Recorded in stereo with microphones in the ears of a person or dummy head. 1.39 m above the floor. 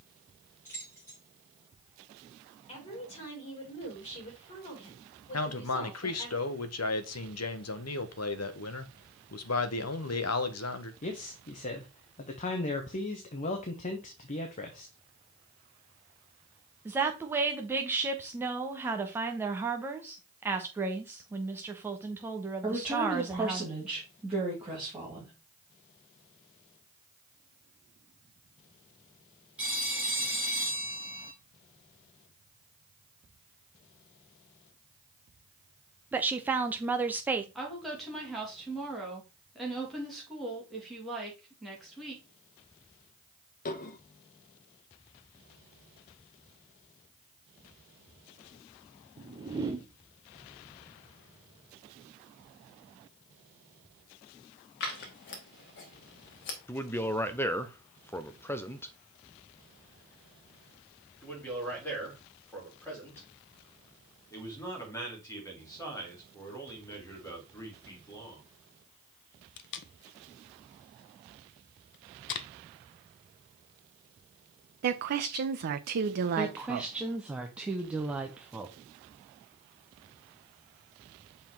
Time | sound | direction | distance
0.7 | keys jangling | 10° left (ahead or behind) | 3.5 m
2.7 | a woman speaking | 30° left (ahead or behind) | 3.5 m
5.3 | a man speaking | 70° left (ahead or behind) | 0.9 m
11.0 | a man speaking | 35° left (ahead or behind) | 0.9 m
16.9 | a woman speaking | 15° right (ahead or behind) | 1.1 m
22.6 | a woman speaking | 10° right (ahead or behind) | 2.5 m
29.6 | a phone ringing | 10° right (ahead or behind) | 3 m
36.1 | a woman speaking | 15° right (ahead or behind) | 0.8 m
37.5 | a woman speaking | 5° right (ahead or behind) | 3 m
43.6 | dishes clattering | 50° left (ahead or behind) | 0.9 m
49.2 | a whoosh | 20° right (ahead or behind) | 0.7 m
54.8 | scissors | 50° left (ahead or behind) | 1.2 m
56.7 | a man speaking | 10° left (ahead or behind) | 0.6 m
61.2 | a man speaking | 5° left (ahead or behind) | 4 m
64.3 | a man speaking | 15° left (ahead or behind) | 2.5 m
69.6 | tape being pulled | 65° left (ahead or behind) | 0.7 m
74.8 | a woman speaking | 50° right (ahead or behind) | 0.7 m
76.4 | a woman speaking | 10° right (ahead or behind) | 0.6 m